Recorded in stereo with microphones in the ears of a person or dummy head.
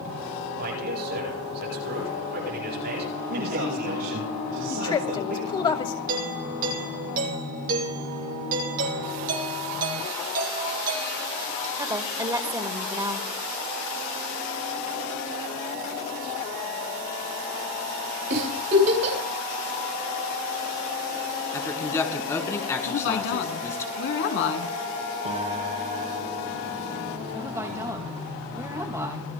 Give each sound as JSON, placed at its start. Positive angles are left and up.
{"t": 0.6, "sound": "a man speaking", "side_deg": -55, "distance_m": 9.5}
{"t": 3.3, "sound": "a man speaking", "side_deg": -45, "distance_m": 6.5}
{"t": 4.7, "sound": "a woman speaking", "side_deg": 20, "distance_m": 1.9}
{"t": 6.1, "sound": "a doorbell", "side_deg": -40, "distance_m": 4.0}
{"t": 11.8, "sound": "a woman speaking", "side_deg": -25, "distance_m": 1.5}
{"t": 18.3, "sound": "a giggle", "side_deg": -50, "distance_m": 3.0}
{"t": 21.5, "sound": "a woman speaking", "side_deg": 20, "distance_m": 3.5}
{"t": 22.9, "sound": "a woman speaking", "side_deg": 75, "distance_m": 3.0}
{"t": 25.2, "sound": "a piano", "side_deg": -35, "distance_m": 0.9}
{"t": 27.4, "sound": "a woman speaking", "side_deg": -15, "distance_m": 1.9}